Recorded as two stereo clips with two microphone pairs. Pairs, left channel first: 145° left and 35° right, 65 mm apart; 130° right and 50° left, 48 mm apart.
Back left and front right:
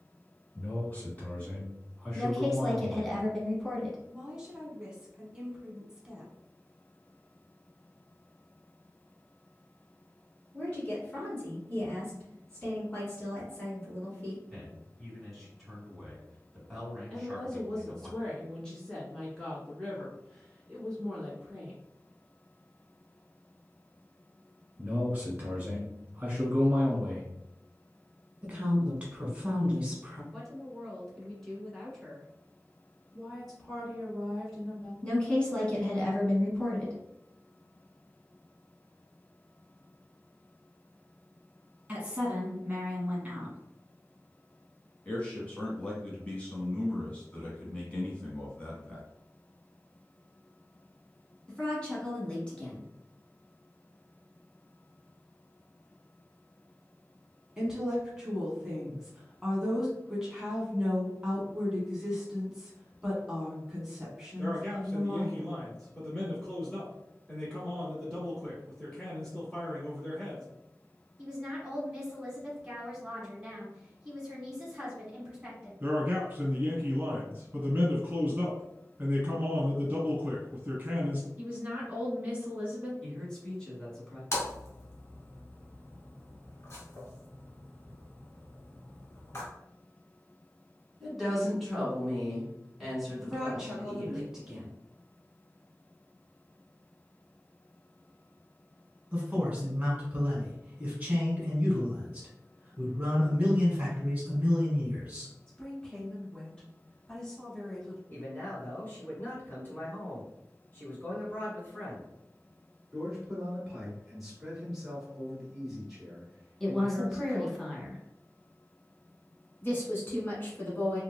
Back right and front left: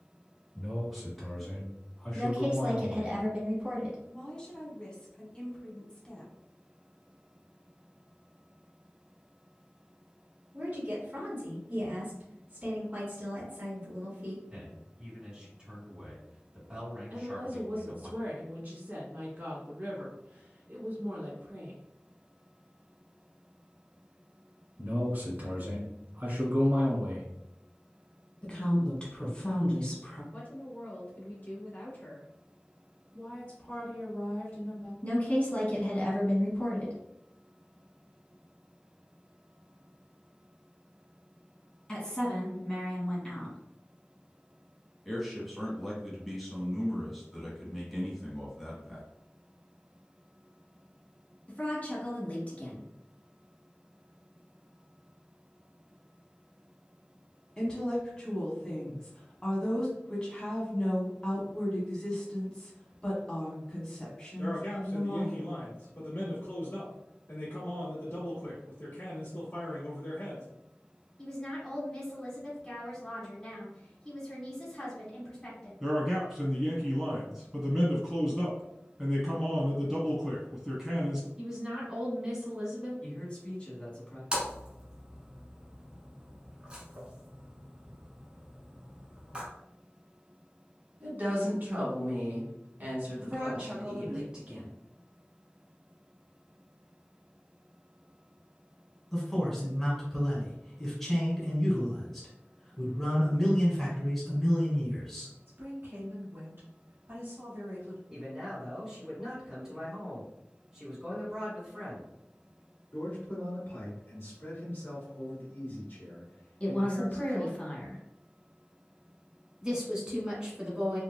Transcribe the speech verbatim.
No, said Tarzan. I shall No go case my like it had own. ever been reported. Why should I risk an imprudent step? Where'd you get Phronsie? He asked, standing quite still at sight of the little feet. Then, even as she turned away, the bell rang and sharply. And Rosa wasn't swearing when she said, "My God, the river." It was more like praying. No, said Tarzan. I shall go my own way. The Count looked profoundly surprised. What in the world could we do without her? Wyatt's party arrived in about... No case like it had ever been reported. At seven, Marion went out. Airships aren't likely to be so numerous that I could make anything off that path. The frog chuckled and leaped again. Intellectual things are those which have no outward existence, but are conceptions. There are gaps in the Yankee lines, but the men have closed up, and they come on at the double quick with their cannons still firing over their heads. He was not old Miss Elizabeth Gower's lodger now. He was her niece's husband in perspective. There are gaps in the Yankee lines, but the men have closed up, and they come on at the double quick with their cannons. He was not old Miss Elizabeth. He heard speeches, that's a problem. It doesn't trouble me, answered the frog chuckled and leaped again. The force in Mount Pelée, if chained and utilized, would run a million factories a million years. Spring came and went. I saw very little. Even now, though, she would not come to my home. She was going abroad with Fred. George put on a pipe and spread himself over the easy chair. It was a prairie fire. This was too much for the boy.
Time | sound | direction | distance
0.6 | a man speaking | 130° left | 2.0 m
2.1 | a woman speaking | 70° left | 1.1 m
4.1 | a woman speaking | 95° right | 1.0 m
10.5 | a woman speaking | 90° left | 2.0 m
14.5 | a man speaking | 65° left | 1.8 m
17.1 | a woman speaking | 70° left | 1.7 m
24.8 | a man speaking | 25° left | 1.7 m
28.4 | a woman speaking | 85° right | 1.2 m
30.3 | a woman speaking | 135° right | 1.4 m
33.1 | a woman speaking | 140° right | 1.8 m
35.0 | a woman speaking | 155° right | 1.2 m
41.9 | a woman speaking | 80° right | 1.8 m
45.0 | a man speaking | 135° left | 1.1 m
51.5 | a woman speaking | 150° right | 1.3 m
57.6 | a woman speaking | 100° right | 1.0 m
64.4 | a man speaking | 140° right | 1.5 m
71.2 | a woman speaking | 90° right | 1.1 m
75.8 | a man speaking | 20° right | 1.6 m
81.4 | a woman speaking | 5° right | 1.1 m
83.0 | a man speaking | 150° right | 1.3 m
84.3 | a splash | 110° left | 1.2 m
91.0 | a woman speaking | 55° left | 1.6 m
93.2 | a woman speaking | 30° left | 1.0 m
99.1 | a man speaking | 50° right | 1.2 m
105.5 | a woman speaking | 70° left | 1.9 m
108.1 | a man speaking | 120° left | 1.9 m
112.9 | a man speaking | 120° right | 1.5 m
116.6 | a woman speaking | 135° right | 1.0 m
119.6 | a woman speaking | 115° left | 1.5 m